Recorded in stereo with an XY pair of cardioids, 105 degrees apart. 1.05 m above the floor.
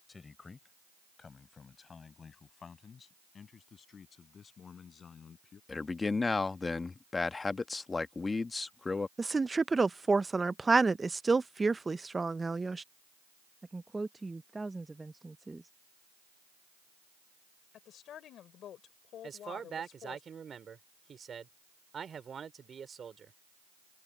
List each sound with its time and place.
0.1 s a man speaking: 25° left; by 5.6 s 45° left
5.7 s a man speaking: 25° left
9.2 s a woman speaking: 20° right
13.6 s a woman speaking: 15° right
17.7 s a woman speaking: 65° left
19.2 s a man speaking: 40° right